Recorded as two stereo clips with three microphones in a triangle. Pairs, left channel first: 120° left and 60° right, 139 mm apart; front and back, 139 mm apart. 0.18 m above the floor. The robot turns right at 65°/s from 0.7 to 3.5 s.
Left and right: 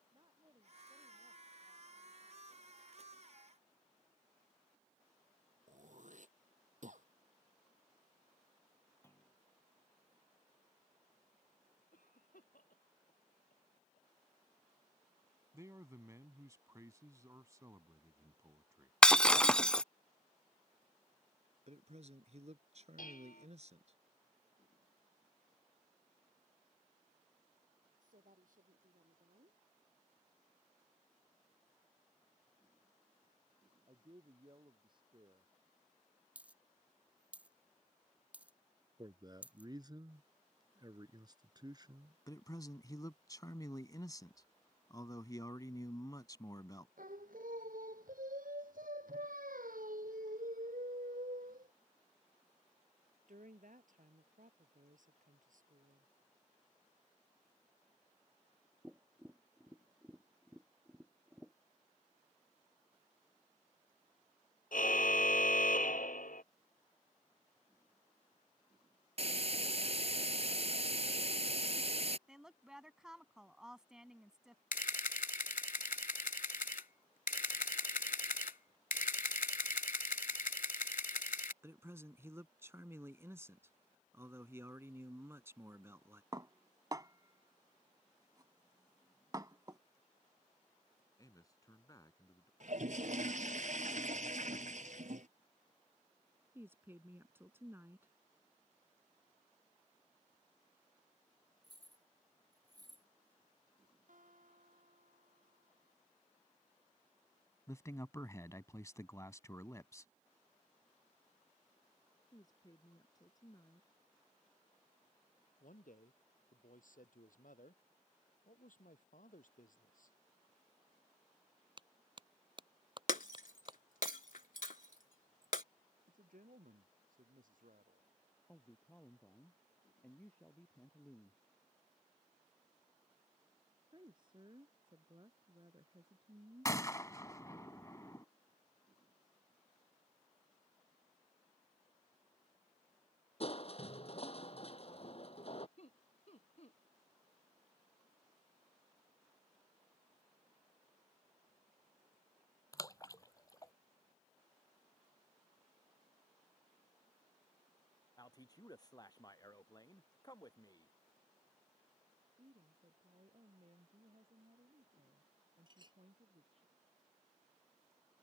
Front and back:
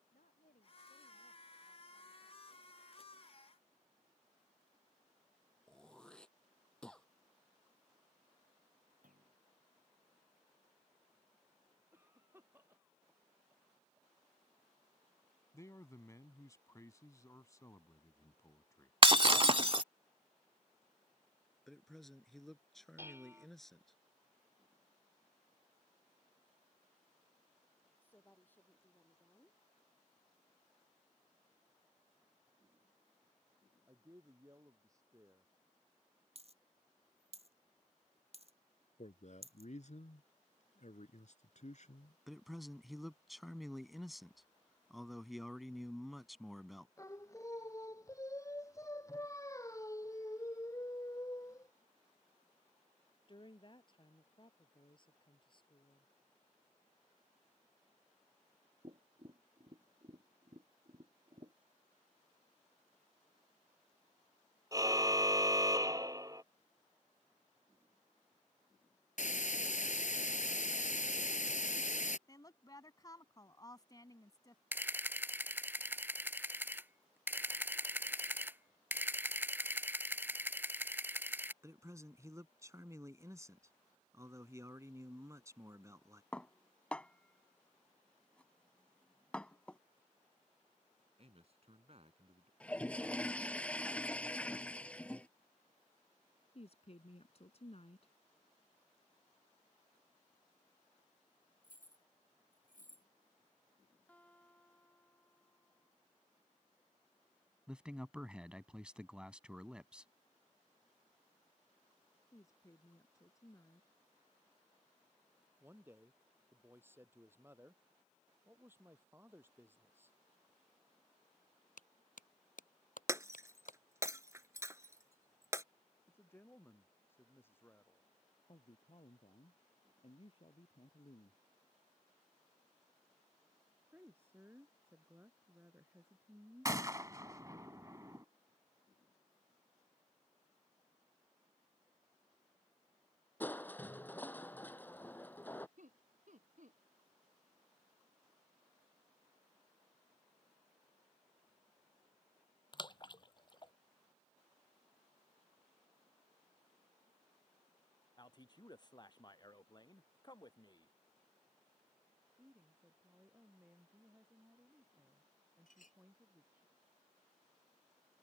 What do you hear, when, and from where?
0.1 s a woman speaking: straight ahead; by 2.4 s 110° left
5.7 s throat clearing: 85° right
9.0 s a clunk: 165° right
11.9 s a cough: 105° left
15.5 s a man speaking: 30° right
19.0 s breaking glass: 160° right
21.7 s a man speaking: 90° right
23.0 s dishes clattering: 105° left
28.0 s a woman speaking: 75° right
33.9 s a man speaking: 115° right
36.4 s a dropped coin: 140° right
39.0 s a man speaking: 5° right
42.3 s a man speaking: 90° left
47.0 s singing: 70° right
53.3 s a woman speaking: 50° right
58.8 s tapping: 140° right
64.7 s a car horn: 115° left
69.2 s a hiss: 20° right
72.3 s a woman speaking: 20° left
74.7 s a camera shutter: 105° left
81.6 s a man speaking: 125° right
86.3 s dishes clattering: 70° right
91.2 s a man speaking: 175° left
92.6 s a toilet flushing: 80° right
96.5 s a woman speaking: 10° left
101.6 s keys jangling: straight ahead
104.1 s a guitar: 80° right
107.7 s a man speaking: 110° left
112.3 s a woman speaking: 60° left
115.6 s a man speaking: 105° left
121.8 s a clap: 5° right
123.1 s breaking glass: 115° left
126.1 s a man speaking: 75° right
128.5 s a man speaking: 45° left
133.9 s a woman speaking: 110° right
136.7 s a gunshot: 150° left
143.4 s crushing: 75° left
145.8 s laughter: 160° left
152.7 s a splash: 55° left
158.2 s a man speaking: 60° left
162.4 s a woman speaking: 105° right
165.7 s a clink: 5° right